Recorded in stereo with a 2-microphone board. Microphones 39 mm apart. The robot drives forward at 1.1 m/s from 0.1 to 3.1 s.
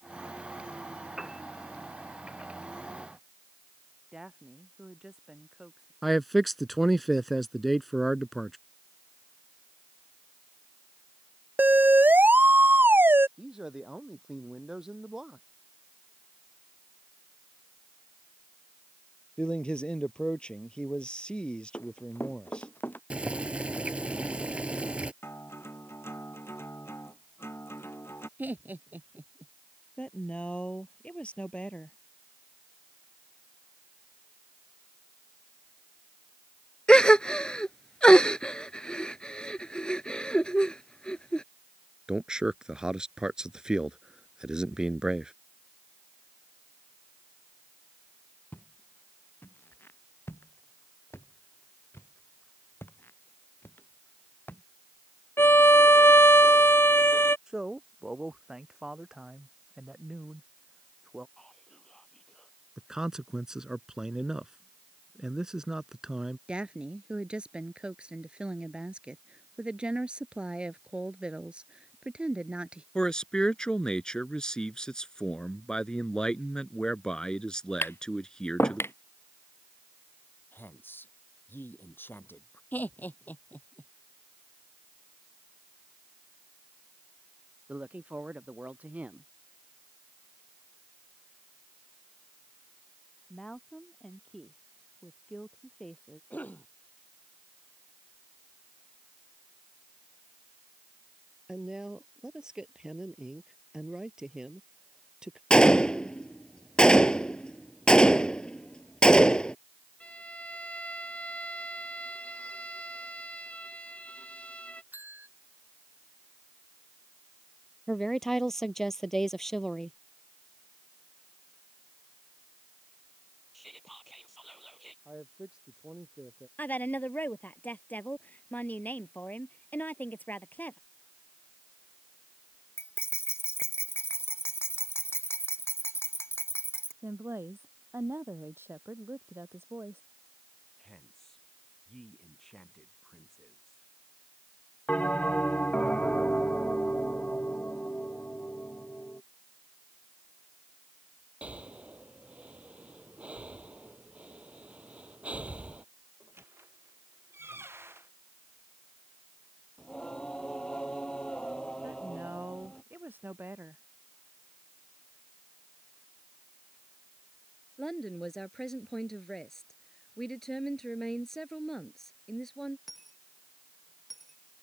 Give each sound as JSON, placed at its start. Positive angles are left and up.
{"t": 1.2, "sound": "a piano", "side_deg": -5}
{"t": 4.1, "sound": "a woman speaking", "side_deg": -15}
{"t": 6.0, "sound": "a man speaking", "side_deg": 0}
{"t": 11.6, "sound": "a siren", "side_deg": -40}
{"t": 13.4, "sound": "a man speaking", "side_deg": -15}
{"t": 19.4, "sound": "a man speaking", "side_deg": 20}
{"t": 21.7, "sound": "running footsteps", "side_deg": 80}
{"t": 23.1, "sound": "boiling", "side_deg": -25}
{"t": 25.2, "sound": "a guitar", "side_deg": 75}
{"t": 28.4, "sound": "laughter", "side_deg": -50}
{"t": 30.0, "sound": "a woman speaking", "side_deg": 30}
{"t": 36.9, "sound": "a gasp", "side_deg": 20}
{"t": 42.1, "sound": "a man speaking", "side_deg": -20}
{"t": 48.5, "sound": "footsteps", "side_deg": 40}
{"t": 55.4, "sound": "a violin", "side_deg": 80}
{"t": 57.5, "sound": "a man speaking", "side_deg": -15}
{"t": 61.4, "sound": "whispering", "side_deg": 10}
{"t": 62.8, "sound": "a man speaking", "side_deg": -15}
{"t": 66.5, "sound": "a woman speaking", "side_deg": -25}
{"t": 73.0, "sound": "a man speaking", "side_deg": 20}
{"t": 77.8, "sound": "tapping", "side_deg": 80}
{"t": 80.5, "sound": "a woman speaking", "side_deg": 60}
{"t": 82.7, "sound": "laughter", "side_deg": 50}
{"t": 87.7, "sound": "a woman speaking", "side_deg": -35}
{"t": 93.3, "sound": "a woman speaking", "side_deg": 15}
{"t": 96.3, "sound": "a cough", "side_deg": 45}
{"t": 101.5, "sound": "a woman speaking", "side_deg": -15}
{"t": 105.5, "sound": "a gunshot", "side_deg": 20}
{"t": 110.0, "sound": "a violin", "side_deg": 35}
{"t": 114.9, "sound": "a bell", "side_deg": -50}
{"t": 117.9, "sound": "a woman speaking", "side_deg": 10}
{"t": 123.5, "sound": "whispering", "side_deg": 0}
{"t": 125.0, "sound": "a man speaking", "side_deg": -20}
{"t": 126.6, "sound": "a woman speaking", "side_deg": 40}
{"t": 132.8, "sound": "cutlery clinking", "side_deg": 75}
{"t": 137.0, "sound": "a woman speaking", "side_deg": -70}
{"t": 140.8, "sound": "a woman speaking", "side_deg": 10}
{"t": 144.9, "sound": "a bell", "side_deg": 35}
{"t": 151.4, "sound": "breathing", "side_deg": -30}
{"t": 156.2, "sound": "a squeak", "side_deg": -80}
{"t": 159.8, "sound": "singing", "side_deg": 20}
{"t": 161.8, "sound": "a woman speaking", "side_deg": -50}
{"t": 167.8, "sound": "a woman speaking", "side_deg": 10}
{"t": 172.9, "sound": "a dropped coin", "side_deg": 0}